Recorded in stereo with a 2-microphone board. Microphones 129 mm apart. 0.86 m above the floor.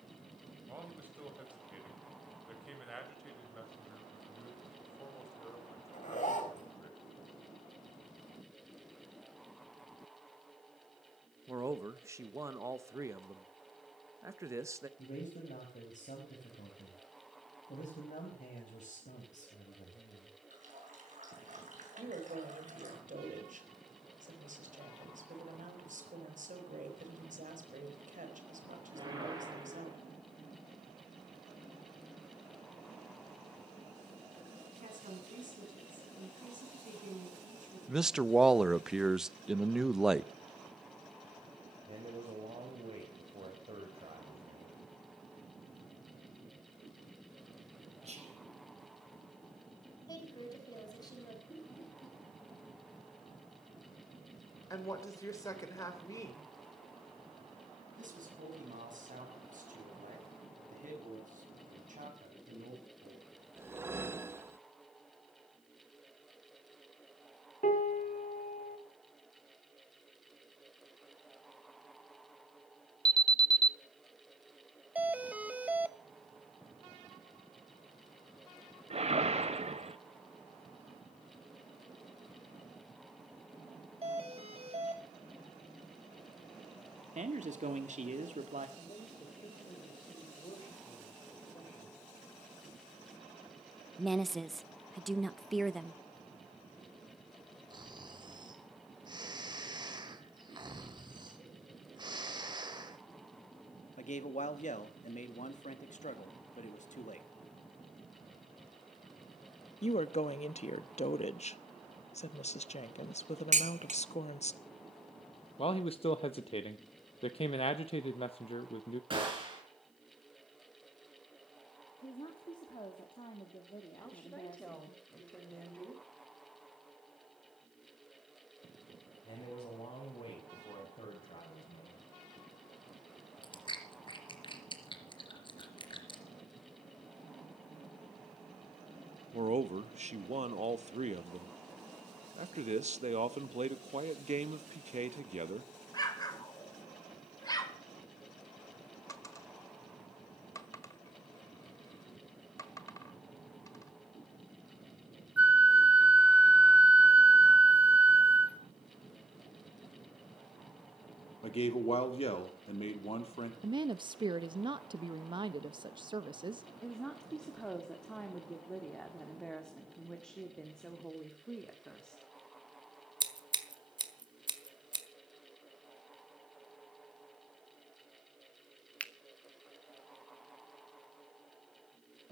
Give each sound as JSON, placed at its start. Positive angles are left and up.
{"t": 0.7, "sound": "a man speaking", "side_deg": -15, "distance_m": 5.5}
{"t": 5.9, "sound": "a zipper", "side_deg": 65, "distance_m": 6.5}
{"t": 11.5, "sound": "a man speaking", "side_deg": -20, "distance_m": 1.1}
{"t": 15.0, "sound": "a man speaking", "side_deg": 60, "distance_m": 4.0}
{"t": 20.5, "sound": "a running tap", "side_deg": -65, "distance_m": 6.5}
{"t": 22.0, "sound": "a woman speaking", "side_deg": -70, "distance_m": 4.5}
{"t": 28.9, "sound": "a whoosh", "side_deg": -35, "distance_m": 7.5}
{"t": 34.8, "sound": "a woman speaking", "side_deg": -65, "distance_m": 9.0}
{"t": 37.9, "sound": "a man speaking", "side_deg": -5, "distance_m": 0.6}
{"t": 41.9, "sound": "a man speaking", "side_deg": -45, "distance_m": 4.0}
{"t": 48.0, "sound": "whispering", "side_deg": -55, "distance_m": 5.0}
{"t": 50.1, "sound": "a woman speaking", "side_deg": 30, "distance_m": 6.5}
{"t": 51.5, "sound": "laughter", "side_deg": 40, "distance_m": 5.0}
{"t": 54.7, "sound": "a woman speaking", "side_deg": 25, "distance_m": 3.5}
{"t": 58.0, "sound": "a man speaking", "side_deg": -70, "distance_m": 6.5}
{"t": 63.6, "sound": "a whoosh", "side_deg": -15, "distance_m": 0.5}
{"t": 67.6, "sound": "a piano", "side_deg": 80, "distance_m": 2.5}
{"t": 73.0, "sound": "an alarm", "side_deg": 10, "distance_m": 0.7}
{"t": 75.0, "sound": "a doorbell", "side_deg": -10, "distance_m": 1.0}
{"t": 78.9, "sound": "a whoosh", "side_deg": -50, "distance_m": 1.3}
{"t": 84.0, "sound": "a doorbell", "side_deg": -45, "distance_m": 3.5}
{"t": 87.2, "sound": "a man speaking", "side_deg": -60, "distance_m": 1.5}
{"t": 88.8, "sound": "a man speaking", "side_deg": 35, "distance_m": 3.5}
{"t": 94.0, "sound": "a woman speaking", "side_deg": 0, "distance_m": 0.6}
{"t": 97.7, "sound": "snoring", "side_deg": -35, "distance_m": 2.5}
{"t": 104.0, "sound": "a man speaking", "side_deg": 65, "distance_m": 1.5}
{"t": 109.8, "sound": "a woman speaking", "side_deg": 55, "distance_m": 0.8}
{"t": 113.5, "sound": "dishes clattering", "side_deg": -60, "distance_m": 1.1}
{"t": 115.6, "sound": "a man speaking", "side_deg": 45, "distance_m": 0.8}
{"t": 119.1, "sound": "a gunshot", "side_deg": -40, "distance_m": 7.0}
{"t": 122.0, "sound": "a woman speaking", "side_deg": 35, "distance_m": 2.5}
{"t": 124.0, "sound": "a woman speaking", "side_deg": 10, "distance_m": 5.0}
{"t": 129.2, "sound": "a man speaking", "side_deg": 45, "distance_m": 6.5}
{"t": 133.4, "sound": "chewing", "side_deg": 35, "distance_m": 2.5}
{"t": 139.3, "sound": "a man speaking", "side_deg": -55, "distance_m": 0.9}
{"t": 145.9, "sound": "an explosion", "side_deg": 30, "distance_m": 2.5}
{"t": 149.1, "sound": "a dropped coin", "side_deg": 25, "distance_m": 1.3}
{"t": 155.4, "sound": "a flute", "side_deg": -10, "distance_m": 1.7}
{"t": 161.4, "sound": "a man speaking", "side_deg": 50, "distance_m": 1.6}
{"t": 163.6, "sound": "a woman speaking", "side_deg": -35, "distance_m": 0.6}
{"t": 166.8, "sound": "a woman speaking", "side_deg": 5, "distance_m": 1.9}
{"t": 173.2, "sound": "scissors", "side_deg": -35, "distance_m": 1.5}
{"t": 179.0, "sound": "a finger snap", "side_deg": 10, "distance_m": 1.1}